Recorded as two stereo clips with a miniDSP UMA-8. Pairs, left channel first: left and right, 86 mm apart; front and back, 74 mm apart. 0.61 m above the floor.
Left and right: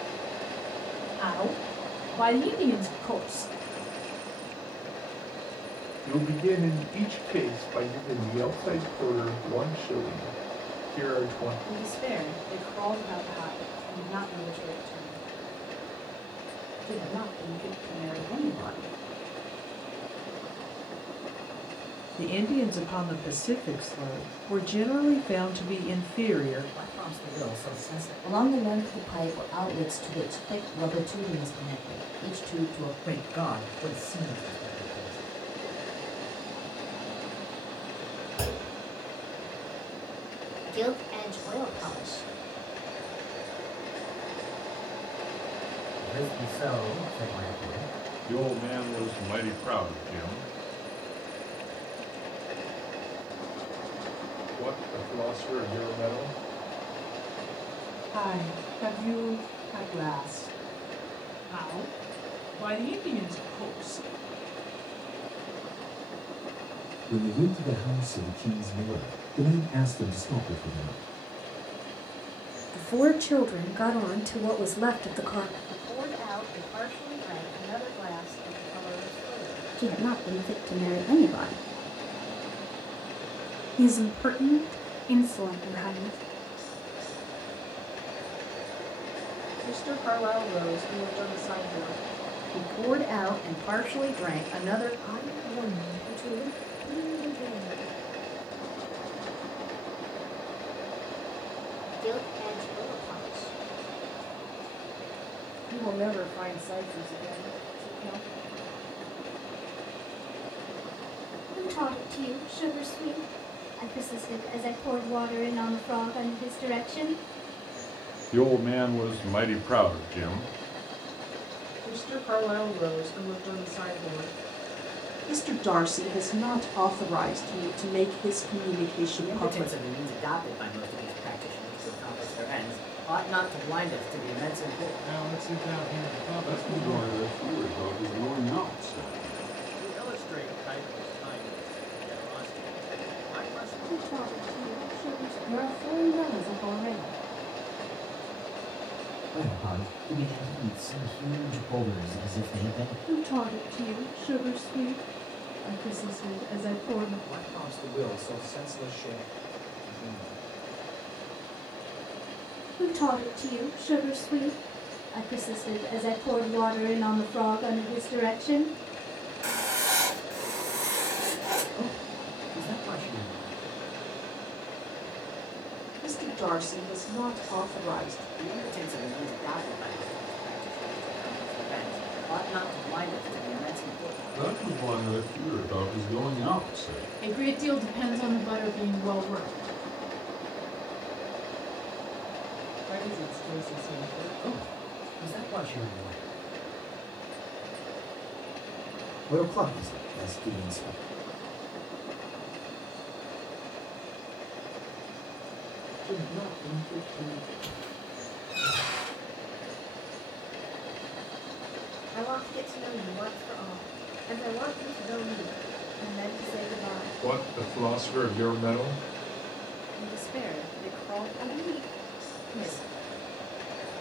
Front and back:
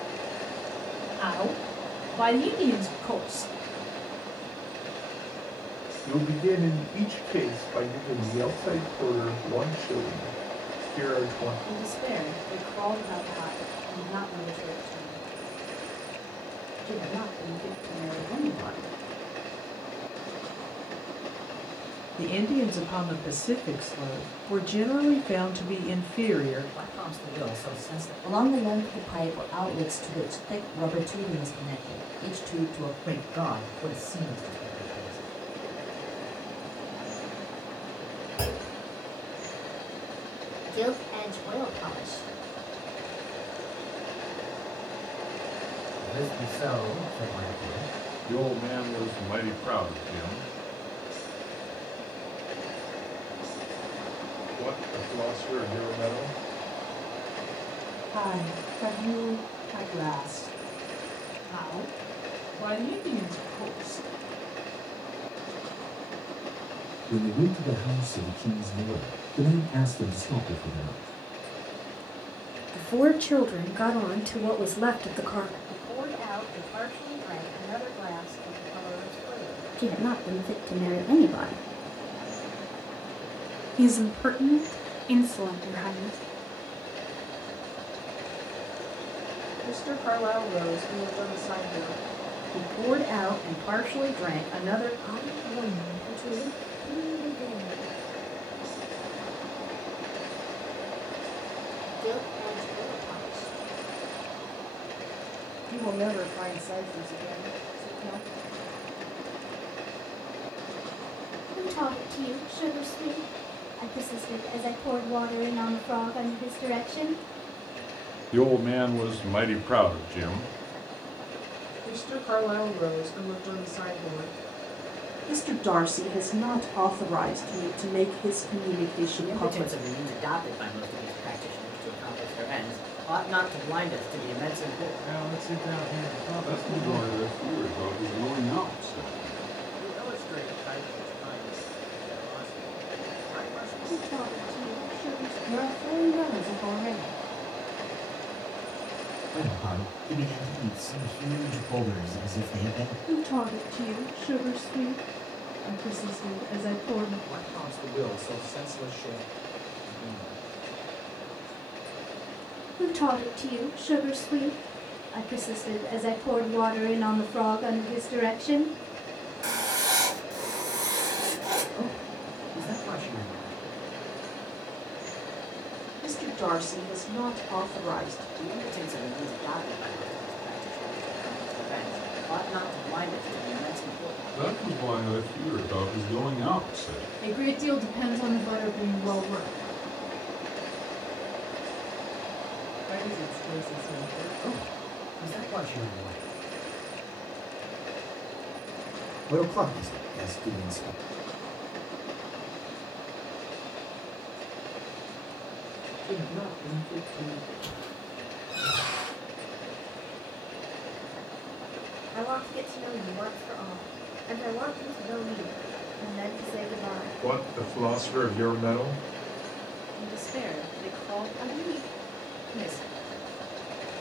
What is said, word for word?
How? By the Indians, of course. You'll begin in each case by giving the outside porter one shilling. Here are twenty. In despair, they crawled about the hide and did not know which way to turn. It had not been fit to marry anyone. The Indians upon the Pacific slope were generally found to be inferior. Why prompts the bill so sensitive? Along the length of the pipe were outlets to which thick rubber tubing was connected, each tube to a great God, what it seems to be. Gilt edge oil polish. This be so, said my uncle. The old man was mighty proud of Jim. What, a philosopher of your metal? Hi, have you at last? How? By the Indians, of course. When they went to the house of the king's miller, the man asked them to stop there for a minute. The four children got on to what was left of the carpet. He poured out and partially drank another glass of the colorless fluid. She had not been fit to marry anybody. He is impertinent, insolent, Your Highness. Mister Carlyle rose and moved on the sideboard. He poured out and partially drank another I warn you to Gilt edge oil polish. You will never find ciphers again, said Count. Who taught it to you, Sugar Sweet? I persisted as I poured water in on the frog under his direction. The old man was mighty proud of Jim. Mister Carlyle rose and looked on the sideboard. Mister Darcy has not authorized me to make his communication public. The impotence of the means adopted by most of these practitioners to accomplish their ends ought not to blind us to the immense importance. Now let's sit down here and talk. That's the majority of the theory talk is going out. To illustrate the type of kindness and generosity, my question is... Who taught it to you? There are four brothers of already. Whereupon he began to eat some huge boulders as if they had been... Who taught it to you, Sugar Sweet? I persisted as I poured... Why prompts the will so senseless short? Who taught it to you, Sugar Sweet? I persisted as I poured water in on the frog under his direction. Oh, is that brushing in? Mister Darcy has not authorized the impotence of the means adopted by most of these practitioners to accomplish their ends ought not to blind us to the immense importance. That was why the theory talk is going out, say. A great deal depends on the butter being well worked. Why does its choices so important? Oh, is that washing on the way? What o'clock is it? asked the inspector. She had not been fit to I want to get to know you once for all, and I want you to know me, and then to say goodbye. What, the philosopher of your metal? In despair, they crawled underneath. Miss.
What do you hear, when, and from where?
1.2 s a woman speaking: 80° left, 1.2 m
6.0 s a man speaking: 20° left, 1.8 m
11.6 s a woman speaking: 155° right, 1.0 m
16.9 s a woman speaking: 20° right, 1.4 m
22.2 s a woman speaking: 40° left, 0.7 m
26.7 s a man speaking: 85° right, 1.6 m
28.2 s a woman speaking: 55° left, 2 m
33.0 s a man speaking: 135° left, 0.9 m
38.4 s a clunk: 120° right, 1.6 m
40.7 s a woman speaking: straight ahead, 1.8 m
46.0 s a man speaking: 20° left, 2.5 m
48.3 s a man speaking: straight ahead, 0.8 m
54.6 s a man speaking: 20° left, 2.0 m
58.1 s a woman speaking: 160° right, 0.9 m
61.5 s a woman speaking: straight ahead, 1.0 m
67.1 s a man speaking: 45° right, 1.4 m
72.7 s a woman speaking: 55° left, 0.7 m
75.7 s a woman speaking: 5° left, 2.0 m
79.8 s a woman speaking: 45° left, 0.7 m
83.8 s a woman speaking: 85° left, 0.6 m
89.6 s a woman speaking: 20° left, 1.5 m
92.5 s a woman speaking: straight behind, 0.6 m
95.0 s a woman speaking: 15° left, 2 m
102.0 s a woman speaking: 160° left, 0.7 m
105.7 s a woman speaking: 150° right, 0.6 m
111.5 s a woman speaking: 15° left, 2.5 m
118.3 s a man speaking: 90° left, 0.6 m
121.8 s a woman speaking: 20° left, 1.3 m
125.3 s a woman speaking: 165° right, 0.8 m
129.2 s a man speaking: 130° left, 0.8 m
135.0 s a man speaking: 5° right, 2 m
136.4 s a man speaking: 50° left, 1.0 m
139.8 s a man speaking: 170° right, 0.6 m
143.9 s a woman speaking: 75° right, 1.3 m
145.5 s a woman speaking: 120° right, 1.2 m
149.3 s a man speaking: 90° right, 1.6 m
153.1 s a woman speaking: 50° right, 0.6 m
157.3 s a man speaking: 50° left, 1.8 m
162.8 s a woman speaking: 85° left, 0.8 m
169.4 s writing: 145° right, 0.7 m
171.7 s a man speaking: 140° right, 1.3 m
176.0 s a woman speaking: 70° left, 1.8 m
178.4 s a man speaking: 30° left, 0.9 m
184.3 s a man speaking: 75° right, 1.6 m
187.2 s a woman speaking: straight ahead, 1.0 m
192.9 s a woman speaking: 60° right, 1.2 m
194.4 s a man speaking: 15° left, 2.5 m
199.3 s a man speaking: 75° left, 1.7 m
206.0 s a woman speaking: 50° left, 1.1 m
207.5 s a squeak: 5° left, 1.7 m
212.1 s a woman speaking: 125° left, 0.8 m
217.2 s a man speaking: 50° left, 1.7 m
220.0 s a woman speaking: 105° left, 0.7 m
221.4 s a woman speaking: 75° left, 0.9 m